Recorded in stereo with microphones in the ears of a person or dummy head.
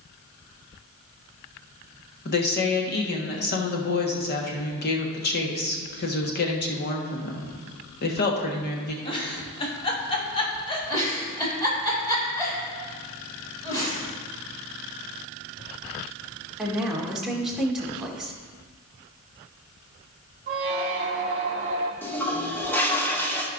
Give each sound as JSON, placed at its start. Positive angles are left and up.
{"t": 2.2, "sound": "a woman speaking", "side_deg": 50, "distance_m": 1.4}
{"t": 9.1, "sound": "a giggle", "side_deg": 25, "distance_m": 1.3}
{"t": 10.9, "sound": "a giggle", "side_deg": 20, "distance_m": 2.5}
{"t": 16.6, "sound": "a woman speaking", "side_deg": -5, "distance_m": 1.6}
{"t": 20.5, "sound": "a squeak", "side_deg": -35, "distance_m": 1.1}
{"t": 22.0, "sound": "a toilet flushing", "side_deg": 10, "distance_m": 0.8}